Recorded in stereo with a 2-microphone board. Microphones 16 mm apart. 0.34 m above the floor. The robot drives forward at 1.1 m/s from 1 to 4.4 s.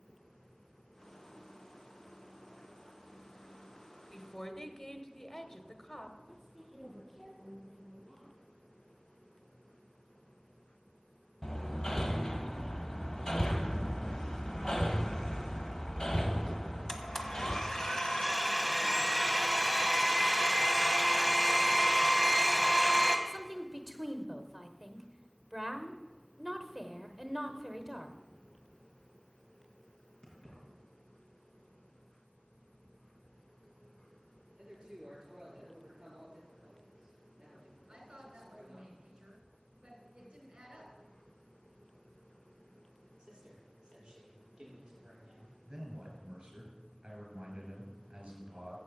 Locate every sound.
4.1 s a woman speaking: 30° left (ahead or behind), 1.6 m; by 6.2 s 35° left (ahead or behind), 1.5 m
6.2 s a woman speaking: 10° right (ahead or behind), 3 m
11.4 s hammering: 50° left (ahead or behind), 1.9 m
16.9 s a blender: 35° left (ahead or behind), 1.2 m
23.3 s a woman speaking: 10° right (ahead or behind), 1.1 m
30.2 s keys jangling: 55° left (ahead or behind), 4 m
34.6 s a man speaking: 45° right (ahead or behind), 6.5 m
37.9 s a woman speaking: 65° right (ahead or behind), 3.5 m
43.2 s a man speaking: 50° right (ahead or behind), 6.5 m
45.6 s a man speaking: 65° right (ahead or behind), 6 m